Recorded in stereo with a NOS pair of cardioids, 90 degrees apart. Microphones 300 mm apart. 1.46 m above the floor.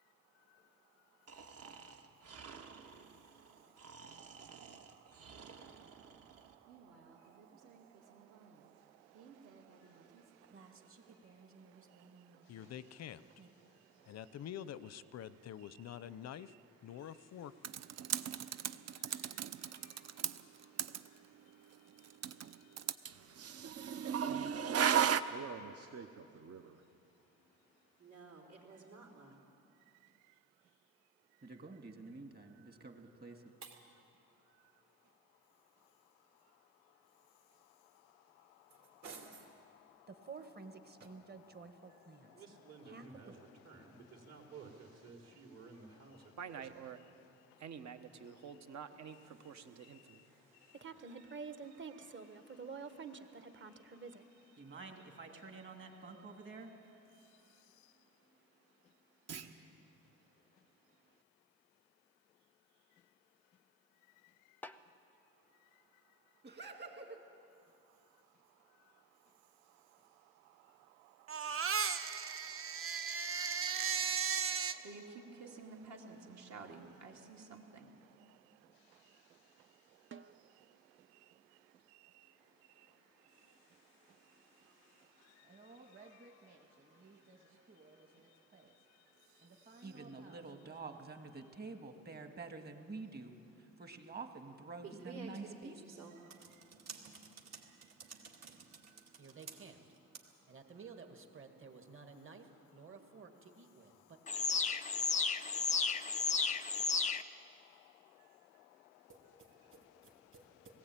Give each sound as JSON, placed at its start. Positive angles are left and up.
{"t": 1.3, "sound": "snoring", "azimuth_deg": -55, "distance_m": 1.4}
{"t": 6.7, "sound": "a woman speaking", "azimuth_deg": -65, "distance_m": 2.5}
{"t": 10.4, "sound": "a woman speaking", "azimuth_deg": -45, "distance_m": 2.5}
{"t": 12.5, "sound": "a man speaking", "azimuth_deg": 55, "distance_m": 0.7}
{"t": 17.6, "sound": "typing on a keyboard", "azimuth_deg": -60, "distance_m": 0.7}
{"t": 23.1, "sound": "a toilet flushing", "azimuth_deg": -50, "distance_m": 0.7}
{"t": 25.3, "sound": "a man speaking", "azimuth_deg": -55, "distance_m": 1.1}
{"t": 28.0, "sound": "a woman speaking", "azimuth_deg": -70, "distance_m": 4.0}
{"t": 31.4, "sound": "a man speaking", "azimuth_deg": -30, "distance_m": 2.0}
{"t": 33.6, "sound": "breaking glass", "azimuth_deg": -65, "distance_m": 2.5}
{"t": 38.7, "sound": "cutlery clinking", "azimuth_deg": -65, "distance_m": 3.0}
{"t": 40.1, "sound": "a woman speaking", "azimuth_deg": -30, "distance_m": 1.5}
{"t": 42.3, "sound": "a man speaking", "azimuth_deg": -55, "distance_m": 4.0}
{"t": 46.4, "sound": "a man speaking", "azimuth_deg": -65, "distance_m": 1.2}
{"t": 50.7, "sound": "a woman speaking", "azimuth_deg": -40, "distance_m": 1.4}
{"t": 54.6, "sound": "a man speaking", "azimuth_deg": -40, "distance_m": 3.0}
{"t": 59.3, "sound": "a clunk", "azimuth_deg": -55, "distance_m": 1.4}
{"t": 64.6, "sound": "a snare drum", "azimuth_deg": 5, "distance_m": 0.7}
{"t": 66.4, "sound": "laughter", "azimuth_deg": -35, "distance_m": 2.5}
{"t": 71.3, "sound": "a baby crying", "azimuth_deg": -45, "distance_m": 1.0}
{"t": 74.8, "sound": "a woman speaking", "azimuth_deg": -60, "distance_m": 2.5}
{"t": 80.1, "sound": "a snare drum", "azimuth_deg": -40, "distance_m": 0.7}
{"t": 85.4, "sound": "a woman speaking", "azimuth_deg": -30, "distance_m": 1.6}
{"t": 89.8, "sound": "a woman speaking", "azimuth_deg": -30, "distance_m": 1.8}
{"t": 94.8, "sound": "a woman speaking", "azimuth_deg": -60, "distance_m": 3.5}
{"t": 96.3, "sound": "typing on a keyboard", "azimuth_deg": -55, "distance_m": 2.5}
{"t": 99.2, "sound": "a man speaking", "azimuth_deg": -40, "distance_m": 2.0}
{"t": 104.3, "sound": "an alarm", "azimuth_deg": 25, "distance_m": 0.7}
{"t": 109.1, "sound": "tapping", "azimuth_deg": -40, "distance_m": 3.0}